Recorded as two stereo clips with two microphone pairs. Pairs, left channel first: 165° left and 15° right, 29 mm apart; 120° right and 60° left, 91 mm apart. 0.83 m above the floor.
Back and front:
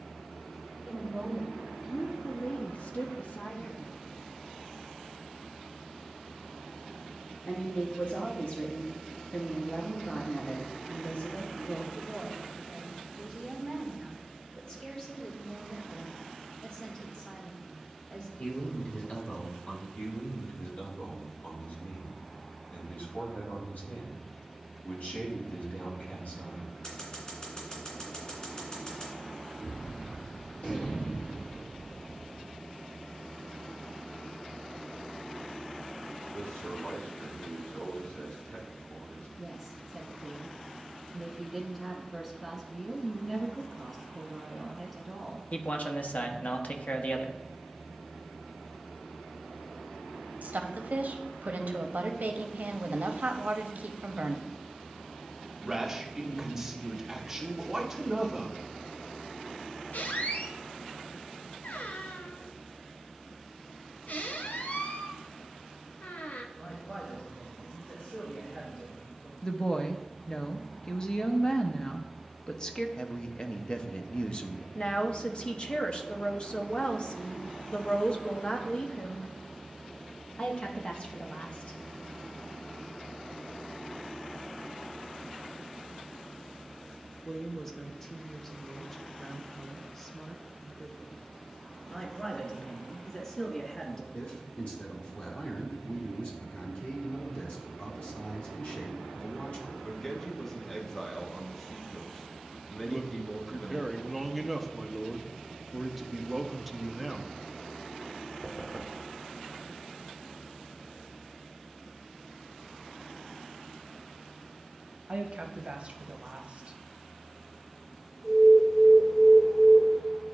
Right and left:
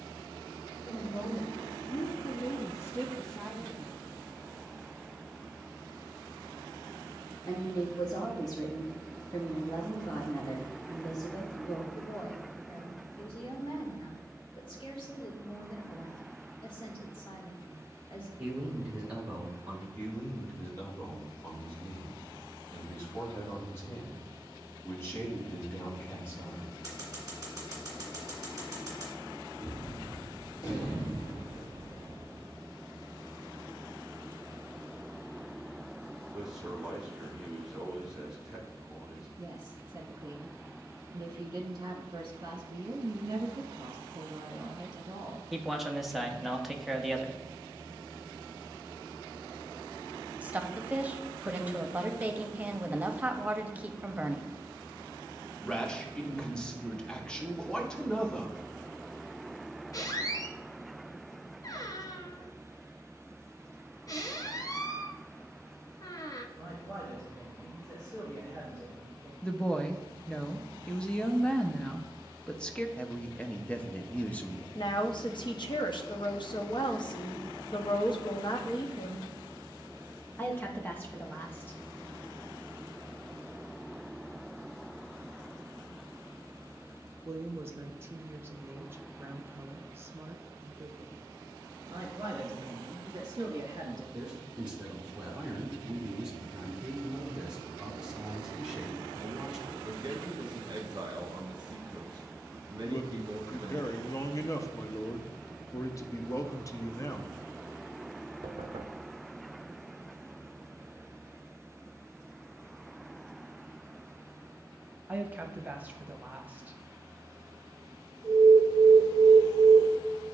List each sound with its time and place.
0.8 s a woman speaking: 80° right, 1.4 m; by 3.9 s 140° left, 1.1 m
7.5 s a woman speaking: 160° right, 1.5 m
11.9 s a woman speaking: 135° right, 2.0 m
18.4 s a man speaking: 135° left, 2.5 m
19.9 s a man speaking: straight behind, 1.9 m
26.8 s scissors: 105° left, 2.5 m
29.6 s a gunshot: 155° right, 2.5 m
36.3 s a man speaking: 140° left, 2.5 m
39.4 s a woman speaking: 85° left, 1.3 m
45.5 s a man speaking: 145° left, 0.7 m
50.4 s a woman speaking: 15° right, 0.7 m
55.6 s a man speaking: 65° right, 0.8 m
59.9 s a squeak: 170° right, 0.5 m
66.5 s a man speaking: 170° left, 1.9 m
69.4 s a woman speaking: 175° left, 0.5 m
73.0 s a man speaking: straight behind, 0.5 m
74.8 s a woman speaking: 145° right, 0.8 m
80.4 s a woman speaking: 175° right, 1.0 m
87.2 s a woman speaking: 95° left, 0.7 m
91.9 s a man speaking: 95° left, 1.8 m
94.1 s a man speaking: 135° left, 1.8 m
99.8 s a man speaking: 90° left, 1.2 m
102.8 s a man speaking: 105° right, 0.6 m
108.4 s knocking: 85° left, 0.6 m
115.1 s a woman speaking: 5° right, 0.8 m
118.2 s an alarm: 105° left, 1.9 m